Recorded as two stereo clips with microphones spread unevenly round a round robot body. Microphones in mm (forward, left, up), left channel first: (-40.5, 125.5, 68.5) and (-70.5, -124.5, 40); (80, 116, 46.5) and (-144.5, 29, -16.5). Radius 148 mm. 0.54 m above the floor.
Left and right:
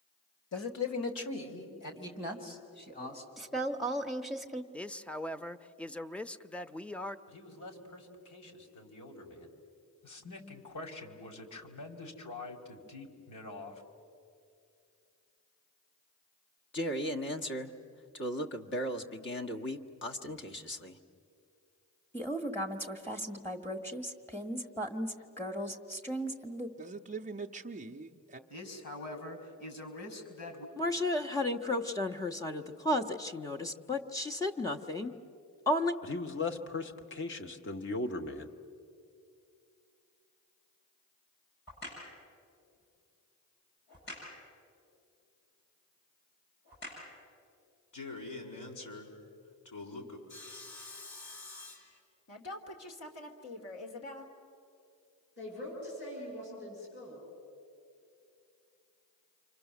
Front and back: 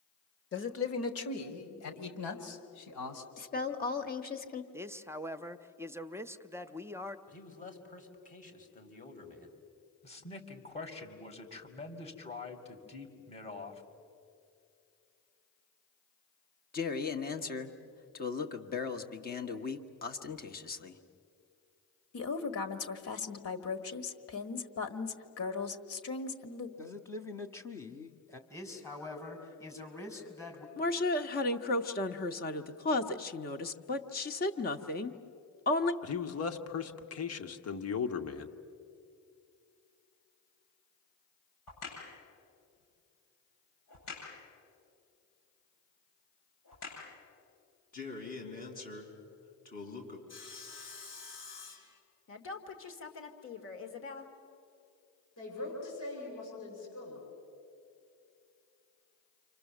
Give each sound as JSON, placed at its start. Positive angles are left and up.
{"t": 0.5, "sound": "a man speaking", "azimuth_deg": 65, "distance_m": 2.0}
{"t": 3.4, "sound": "a woman speaking", "azimuth_deg": -20, "distance_m": 1.2}
{"t": 4.7, "sound": "a man speaking", "azimuth_deg": 175, "distance_m": 0.8}
{"t": 7.3, "sound": "a man speaking", "azimuth_deg": 85, "distance_m": 3.5}
{"t": 10.0, "sound": "a man speaking", "azimuth_deg": 90, "distance_m": 3.0}
{"t": 16.7, "sound": "a man speaking", "azimuth_deg": 70, "distance_m": 1.5}
{"t": 22.1, "sound": "a woman speaking", "azimuth_deg": 0, "distance_m": 1.4}
{"t": 26.8, "sound": "a man speaking", "azimuth_deg": -70, "distance_m": 1.0}
{"t": 28.5, "sound": "a man speaking", "azimuth_deg": 105, "distance_m": 5.0}
{"t": 30.8, "sound": "a woman speaking", "azimuth_deg": 10, "distance_m": 1.0}
{"t": 36.0, "sound": "a man speaking", "azimuth_deg": 40, "distance_m": 1.4}
{"t": 41.7, "sound": "a crack", "azimuth_deg": 25, "distance_m": 8.5}
{"t": 47.9, "sound": "a man speaking", "azimuth_deg": 80, "distance_m": 5.5}
{"t": 50.3, "sound": "sawing", "azimuth_deg": 60, "distance_m": 3.5}
{"t": 52.3, "sound": "a woman speaking", "azimuth_deg": 60, "distance_m": 2.0}
{"t": 55.4, "sound": "a woman speaking", "azimuth_deg": 30, "distance_m": 8.5}